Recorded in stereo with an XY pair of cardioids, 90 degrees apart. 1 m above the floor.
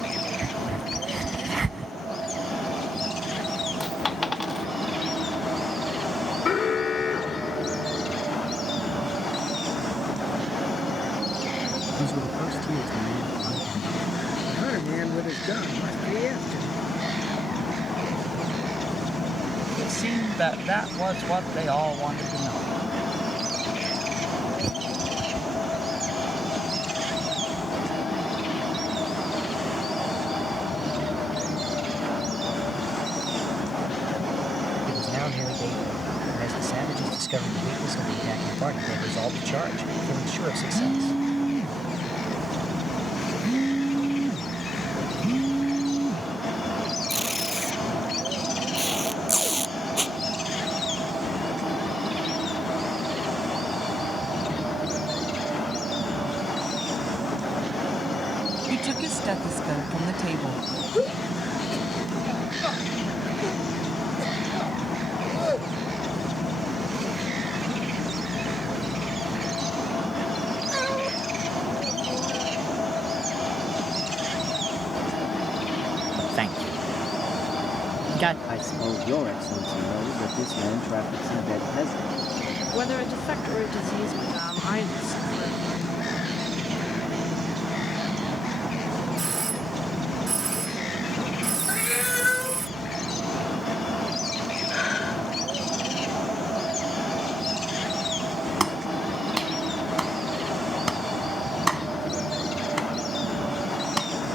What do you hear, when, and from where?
0.4 s a crack: 35° right
3.8 s a dropped coin: 15° left
6.5 s an alarm: 50° left
12.0 s a man speaking: straight ahead
14.5 s a man speaking: 55° left
19.8 s a man speaking: 30° right
24.6 s a bird: 50° right
34.9 s a man speaking: 50° right
40.7 s a phone buzzing: 20° right
47.1 s tape being pulled: 10° right
58.7 s a woman speaking: 35° right
60.9 s a shout: 10° left
70.7 s a cat meowing: 25° right
76.2 s a man speaking: 55° right
78.5 s a man speaking: 50° left
82.7 s a woman speaking: 55° left
89.2 s a doorbell: 45° right
91.7 s a cat meowing: 15° left
94.7 s breathing: 30° left
98.6 s a clap: 20° right